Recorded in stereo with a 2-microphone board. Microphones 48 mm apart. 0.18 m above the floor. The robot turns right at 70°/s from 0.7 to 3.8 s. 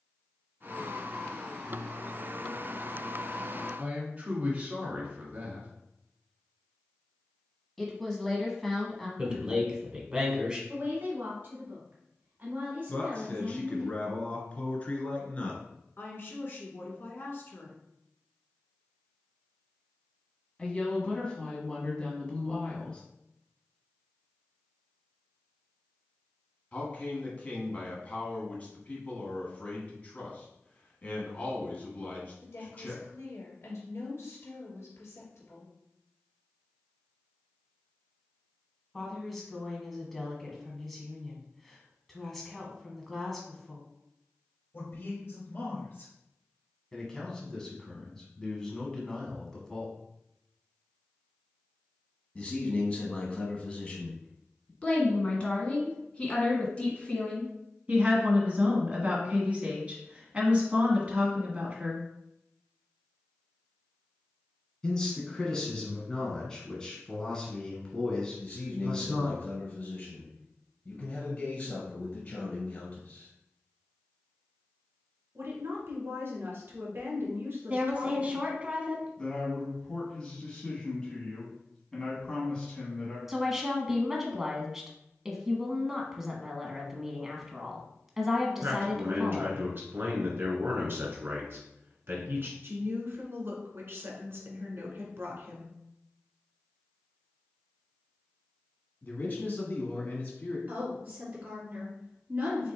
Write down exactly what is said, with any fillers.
Thinking Lake, the big bankers. Buck said she could rattle off poetry like nothing. How came the king by a power which the people are afraid to trust, and always obliged The to deck was check? clear, and no stir was perceptible. Father is going as a delegate from his union to ask help from the Glasgow folk. Or beings of Mars. In accounts of this occurrence, there is no denial of the fault. This evening, said my clever physician. Blame you, my darling, he uttered with deep feeling. He had one of his own about Katie's age, and was fond of talking about her. Hence the criticism of knowledge, which philosophy employs, This evening, must said not... my clever physician, you can have a gay supper with the charming countess. Would it not be wise in us to abandon useless There was talking? a short drive up. That I would report his decision to you, and I promised him that I... So I shall be much obliged if you will not present my letter at the meeting after all, as I have decided to follow. Captain Wren tried to explain that there were no such rights, that each... She knew from the look which sentence in her note had brought him. The richness of the ore and its purity... Oh, said the gardener, none of his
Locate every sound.
3.8 s a man speaking: 30° right (ahead or behind), 2.0 m
7.8 s a woman speaking: 5° left (ahead or behind), 1.3 m
9.2 s a man speaking: 20° right (ahead or behind), 1.1 m
10.7 s a woman speaking: 40° right (ahead or behind), 1.5 m
12.9 s a man speaking: 30° left (ahead or behind), 1.9 m
16.0 s a woman speaking: 45° left (ahead or behind), 1.5 m
20.6 s a woman speaking: 20° left (ahead or behind), 1.3 m
26.7 s a man speaking: 30° left (ahead or behind), 1.6 m
32.4 s a woman speaking: 65° left (ahead or behind), 2.5 m
38.9 s a woman speaking: centre (ahead or behind), 1.3 m
44.7 s a man speaking: 50° left (ahead or behind), 2.5 m
46.9 s a man speaking: 10° left (ahead or behind), 1.4 m
52.4 s a man speaking: 25° left (ahead or behind), 1.1 m
54.8 s a woman speaking: 25° left (ahead or behind), 1.6 m
57.9 s a woman speaking: 30° right (ahead or behind), 1.7 m
64.8 s a man speaking: 15° left (ahead or behind), 1.9 m
68.4 s a man speaking: 40° left (ahead or behind), 1.9 m
75.3 s a woman speaking: 55° right (ahead or behind), 1.7 m
77.7 s a woman speaking: 25° right (ahead or behind), 1.1 m
79.2 s a man speaking: 20° left (ahead or behind), 1.3 m
83.3 s a woman speaking: 5° right (ahead or behind), 1.1 m
88.6 s a man speaking: 50° right (ahead or behind), 1.9 m
92.6 s a woman speaking: 50° right (ahead or behind), 1.6 m
99.0 s a man speaking: 40° left (ahead or behind), 1.6 m
100.7 s a woman speaking: 45° right (ahead or behind), 2.5 m